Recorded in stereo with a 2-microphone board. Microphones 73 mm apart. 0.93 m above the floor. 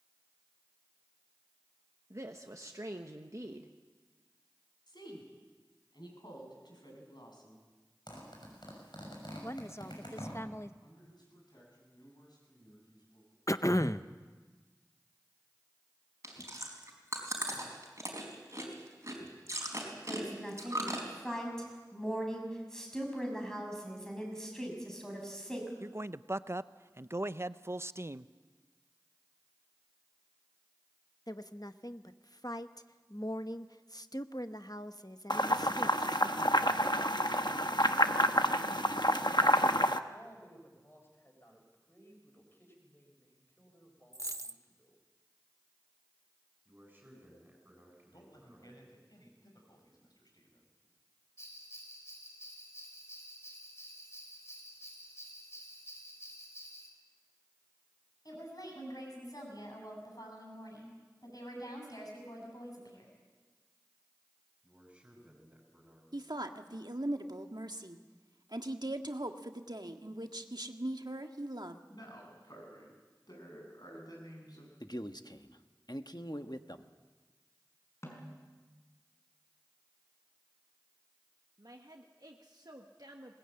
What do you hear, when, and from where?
2.1 s a woman speaking: 40° right (ahead or behind), 1.1 m
4.9 s a woman speaking: 80° left, 6.5 m
8.1 s a zipper: 75° left (ahead or behind), 6 m
9.4 s a woman speaking: 35° left (ahead or behind), 0.6 m
10.8 s a man speaking: 70° left (ahead or behind), 9 m
13.5 s throat clearing: 45° left (ahead or behind), 0.6 m
16.2 s chewing: 40° right (ahead or behind), 4.5 m
20.1 s a woman speaking: 5° left (ahead or behind), 6 m
25.8 s a man speaking: 35° right (ahead or behind), 0.5 m
31.3 s a woman speaking: 60° left (ahead or behind), 0.9 m
35.3 s boiling: 75° left (ahead or behind), 0.9 m
40.1 s a man speaking: 35° left (ahead or behind), 5.5 m
44.1 s a dropped coin: 45° right (ahead or behind), 0.8 m
46.6 s a man speaking: 25° right (ahead or behind), 9.5 m
48.1 s a man speaking: 65° left (ahead or behind), 6 m
51.4 s a bell: 35° left (ahead or behind), 3.5 m
58.2 s a woman speaking: 60° left (ahead or behind), 8 m
64.6 s a man speaking: 20° right (ahead or behind), 5 m
66.1 s a woman speaking: 70° right (ahead or behind), 1.5 m
71.9 s a man speaking: 60° left (ahead or behind), 8 m
74.8 s a man speaking: 65° left (ahead or behind), 1.1 m
78.0 s a snare drum: 35° left (ahead or behind), 5 m
81.6 s a woman speaking: 60° right (ahead or behind), 1.6 m